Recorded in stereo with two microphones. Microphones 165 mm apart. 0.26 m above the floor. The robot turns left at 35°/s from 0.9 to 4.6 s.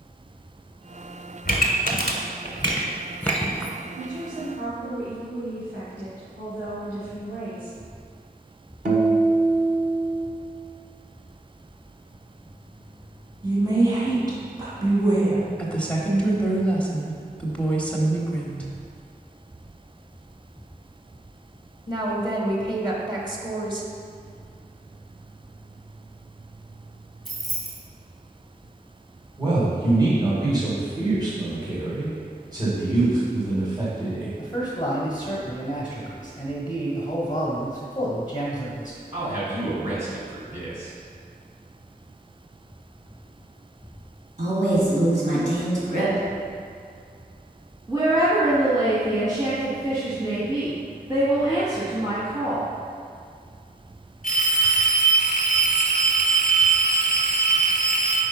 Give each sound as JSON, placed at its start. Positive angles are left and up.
{"t": 1.4, "sound": "a pop", "side_deg": 65, "distance_m": 0.8}
{"t": 4.0, "sound": "a woman speaking", "side_deg": -50, "distance_m": 1.9}
{"t": 8.8, "sound": "a guitar", "side_deg": -55, "distance_m": 1.1}
{"t": 13.4, "sound": "a woman speaking", "side_deg": -25, "distance_m": 2.0}
{"t": 15.6, "sound": "a woman speaking", "side_deg": 5, "distance_m": 0.9}
{"t": 21.9, "sound": "a woman speaking", "side_deg": -30, "distance_m": 1.1}
{"t": 27.2, "sound": "keys jangling", "side_deg": 0, "distance_m": 1.3}
{"t": 29.4, "sound": "a man speaking", "side_deg": -25, "distance_m": 1.2}
{"t": 34.4, "sound": "a man speaking", "side_deg": 25, "distance_m": 1.3}
{"t": 39.1, "sound": "a man speaking", "side_deg": -50, "distance_m": 2.5}
{"t": 44.4, "sound": "a woman speaking", "side_deg": -55, "distance_m": 1.9}
{"t": 47.9, "sound": "a woman speaking", "side_deg": -25, "distance_m": 1.4}
{"t": 54.2, "sound": "a phone ringing", "side_deg": 45, "distance_m": 1.2}